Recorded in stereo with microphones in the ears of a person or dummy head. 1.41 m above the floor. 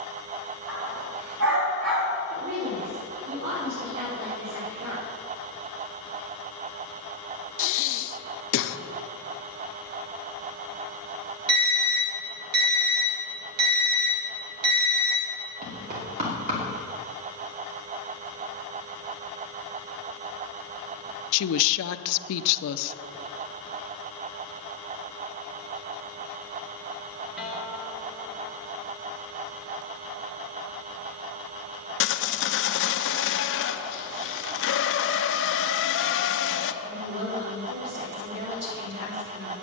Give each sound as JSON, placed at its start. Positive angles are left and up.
{"t": 0.7, "sound": "a dog barking", "side_deg": -75, "distance_m": 4.0}
{"t": 2.3, "sound": "a woman speaking", "side_deg": -75, "distance_m": 4.0}
{"t": 7.6, "sound": "breathing", "side_deg": 65, "distance_m": 0.7}
{"t": 11.5, "sound": "an alarm", "side_deg": -80, "distance_m": 5.0}
{"t": 15.6, "sound": "knocking", "side_deg": -40, "distance_m": 2.5}
{"t": 21.3, "sound": "a woman speaking", "side_deg": 70, "distance_m": 0.6}
{"t": 27.4, "sound": "a guitar", "side_deg": 0, "distance_m": 1.7}
{"t": 32.0, "sound": "sawing", "side_deg": 60, "distance_m": 0.7}
{"t": 36.8, "sound": "a woman speaking", "side_deg": -45, "distance_m": 3.5}